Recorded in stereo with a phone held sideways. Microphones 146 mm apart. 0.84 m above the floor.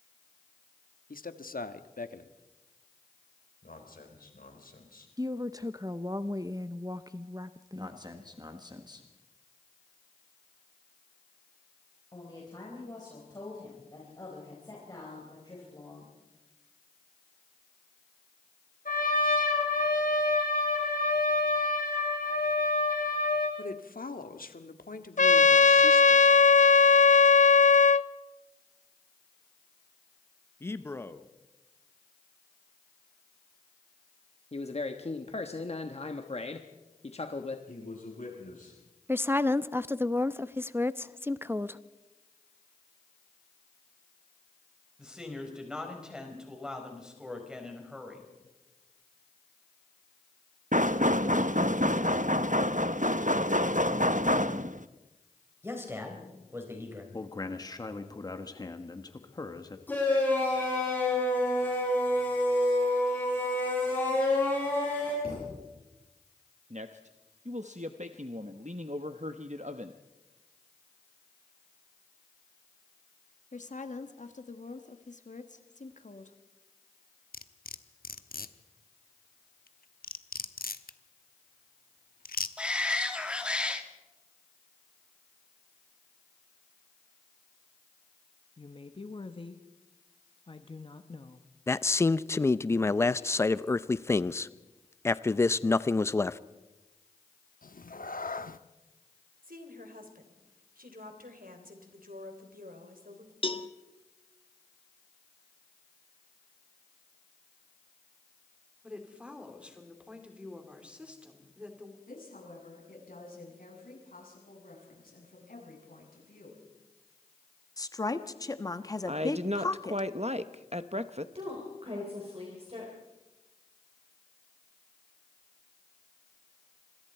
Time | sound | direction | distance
1.1 | a man speaking | 75° left (ahead or behind) | 1.2 m
3.6 | a man speaking | 80° left | 4 m
5.2 | a woman speaking | 25° right (ahead or behind) | 0.6 m
7.8 | a man speaking | 30° right (ahead or behind) | 1.5 m
12.1 | a woman speaking | 30° left (ahead or behind) | 4.5 m
18.9 | a trumpet | 70° left (ahead or behind) | 5 m
23.6 | a woman speaking | 75° left (ahead or behind) | 1.6 m
25.2 | a trumpet | 55° left (ahead or behind) | 0.5 m
30.6 | a man speaking | 15° left (ahead or behind) | 0.9 m
34.5 | a man speaking | 45° left (ahead or behind) | 1.2 m
37.7 | a man speaking | 65° left (ahead or behind) | 9.5 m
39.1 | a woman speaking | 15° right (ahead or behind) | 0.6 m
45.0 | a woman speaking | 5° right (ahead or behind) | 4.5 m
50.7 | knocking | 60° right (ahead or behind) | 0.7 m
55.6 | a man speaking | 15° right (ahead or behind) | 4.5 m
57.1 | a man speaking | 25° left (ahead or behind) | 1.4 m
59.9 | a shout | 15° left (ahead or behind) | 7.5 m
65.2 | a thud | 85° right | 9 m
66.7 | a man speaking | 55° right (ahead or behind) | 0.8 m
73.5 | a woman speaking | 55° left (ahead or behind) | 1.4 m
77.3 | cutlery clinking | 85° left | 0.9 m
82.6 | a shout | 5° right (ahead or behind) | 2.0 m
88.6 | a woman speaking | 35° left (ahead or behind) | 1.1 m
91.7 | a man speaking | 20° left (ahead or behind) | 0.5 m
97.6 | a cat meowing | 70° left (ahead or behind) | 0.7 m
99.4 | a woman speaking | 80° right | 3 m
103.4 | a cowbell | 35° left (ahead or behind) | 0.9 m
108.8 | a woman speaking | 10° right (ahead or behind) | 3 m
112.1 | a woman speaking | 75° left (ahead or behind) | 7.5 m
117.8 | a woman speaking | 25° left (ahead or behind) | 1.1 m
119.1 | a woman speaking | 45° right (ahead or behind) | 0.9 m
121.3 | a woman speaking | 40° right (ahead or behind) | 4 m